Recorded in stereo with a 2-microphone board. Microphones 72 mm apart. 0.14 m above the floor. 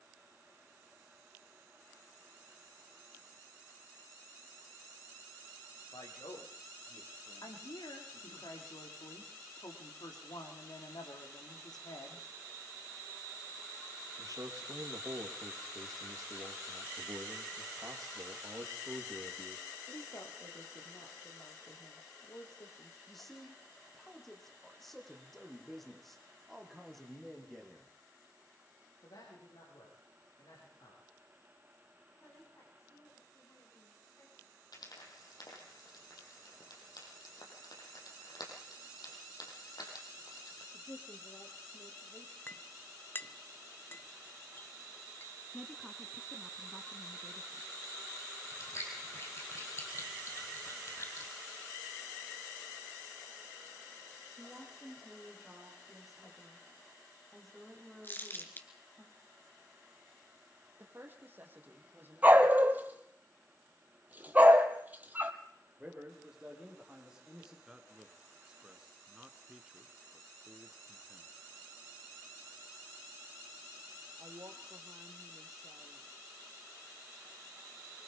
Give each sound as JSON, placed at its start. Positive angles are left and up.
{"t": 5.9, "sound": "a man speaking", "side_deg": 75, "distance_m": 6.5}
{"t": 7.4, "sound": "a woman speaking", "side_deg": 65, "distance_m": 6.0}
{"t": 14.2, "sound": "a man speaking", "side_deg": -55, "distance_m": 4.0}
{"t": 19.9, "sound": "a woman speaking", "side_deg": 55, "distance_m": 4.5}
{"t": 23.1, "sound": "a man speaking", "side_deg": 0, "distance_m": 5.5}
{"t": 29.0, "sound": "a man speaking", "side_deg": 70, "distance_m": 8.5}
{"t": 32.2, "sound": "a woman speaking", "side_deg": 40, "distance_m": 9.0}
{"t": 34.7, "sound": "frying", "side_deg": 65, "distance_m": 6.0}
{"t": 40.7, "sound": "a woman speaking", "side_deg": 50, "distance_m": 3.5}
{"t": 42.5, "sound": "a clink", "side_deg": 30, "distance_m": 0.8}
{"t": 45.5, "sound": "a woman speaking", "side_deg": 0, "distance_m": 1.3}
{"t": 48.5, "sound": "chewing", "side_deg": 40, "distance_m": 4.5}
{"t": 54.4, "sound": "a woman speaking", "side_deg": 0, "distance_m": 10.0}
{"t": 58.0, "sound": "crumpling", "side_deg": 30, "distance_m": 2.5}
{"t": 60.8, "sound": "a woman speaking", "side_deg": -30, "distance_m": 4.5}
{"t": 62.2, "sound": "a dog barking", "side_deg": -25, "distance_m": 1.7}
{"t": 65.8, "sound": "a man speaking", "side_deg": -10, "distance_m": 7.0}
{"t": 67.7, "sound": "a man speaking", "side_deg": -10, "distance_m": 1.8}
{"t": 74.2, "sound": "a woman speaking", "side_deg": -60, "distance_m": 3.0}